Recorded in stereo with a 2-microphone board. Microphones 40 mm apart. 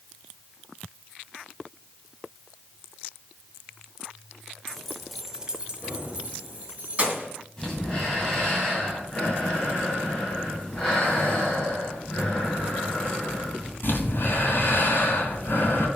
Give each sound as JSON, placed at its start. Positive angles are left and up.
{"t": 4.7, "sound": "keys jangling", "side_deg": 10, "distance_m": 0.9}
{"t": 7.6, "sound": "breathing", "side_deg": 15, "distance_m": 2.5}
{"t": 13.8, "sound": "breathing", "side_deg": 55, "distance_m": 3.0}